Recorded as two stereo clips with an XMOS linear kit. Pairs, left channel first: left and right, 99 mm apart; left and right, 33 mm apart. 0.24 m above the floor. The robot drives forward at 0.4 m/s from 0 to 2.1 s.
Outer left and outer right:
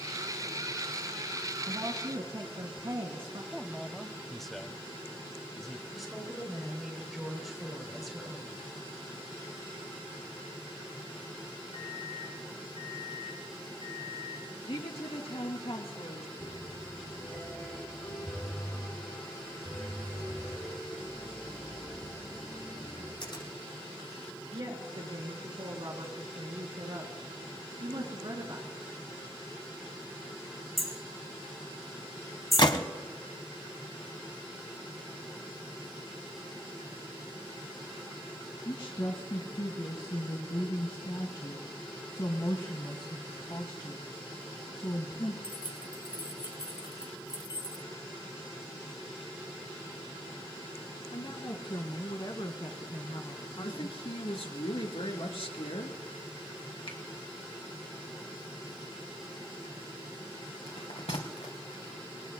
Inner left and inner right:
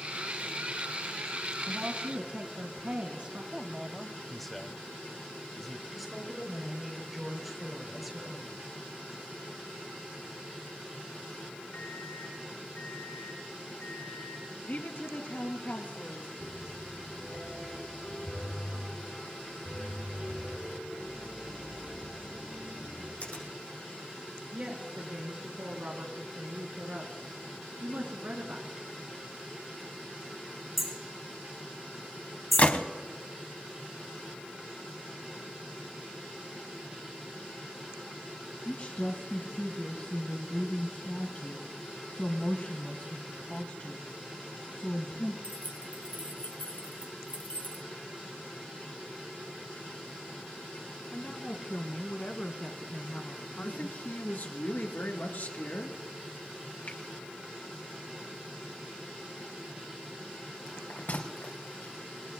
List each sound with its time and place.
1.7 s a woman speaking: 55° right (ahead or behind), 2.5 m
3.5 s a man speaking: centre (ahead or behind), 1.0 m
5.9 s a woman speaking: centre (ahead or behind), 5.5 m
11.7 s a microwave: 80° left, 8 m
14.7 s a woman speaking: 70° left (ahead or behind), 4 m
16.4 s a piano: 15° left (ahead or behind), 7 m
23.2 s a finger snap: 50° left (ahead or behind), 8 m
24.5 s a woman speaking: 60° right (ahead or behind), 3 m
30.8 s hammering: centre (ahead or behind), 5 m
32.6 s a gunshot: 50° left (ahead or behind), 1.2 m
38.6 s a woman speaking: 50° left (ahead or behind), 1.9 m
45.4 s keys jangling: 50° left (ahead or behind), 1.4 m
51.1 s a woman speaking: 50° left (ahead or behind), 1.9 m
53.6 s a man speaking: 70° left (ahead or behind), 3.5 m
56.9 s a finger snap: 65° left (ahead or behind), 2.5 m
60.7 s a bell: 85° left, 3.5 m